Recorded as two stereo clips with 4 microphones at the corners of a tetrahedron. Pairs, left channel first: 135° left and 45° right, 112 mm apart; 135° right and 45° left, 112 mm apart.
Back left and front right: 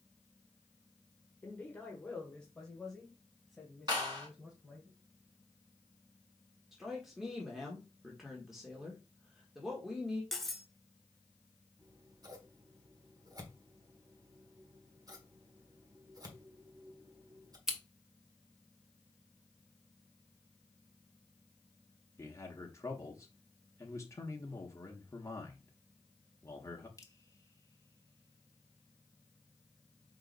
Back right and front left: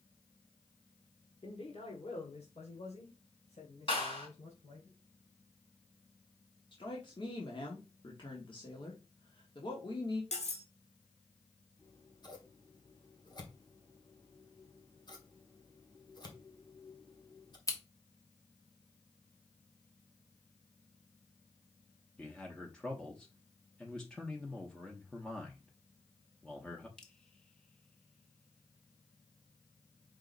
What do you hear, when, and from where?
1.4 s a man speaking: 155° right, 1.4 m; by 4.9 s 130° right, 3 m
3.9 s a clap: 95° right, 3.5 m
6.7 s a woman speaking: 130° right, 1.5 m
10.3 s cutlery clinking: 140° right, 1.0 m
11.8 s scissors: 95° right, 1.3 m
17.7 s scissors: 125° right, 1.2 m
22.2 s a man speaking: 150° left, 0.8 m
27.0 s dripping: 145° left, 1.0 m